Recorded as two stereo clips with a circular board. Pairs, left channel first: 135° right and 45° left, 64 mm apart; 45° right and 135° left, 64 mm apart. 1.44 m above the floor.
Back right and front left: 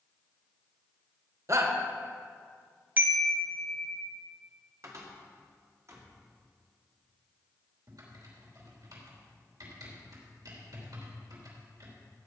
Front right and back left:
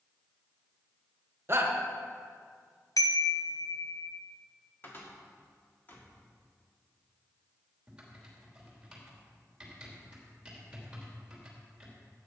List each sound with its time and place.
1.5 s a shout: 85° left, 1.3 m
3.0 s a chime: 20° right, 1.1 m
4.8 s a cupboard door: 10° left, 2 m
7.9 s typing on a keyboard: 55° left, 3 m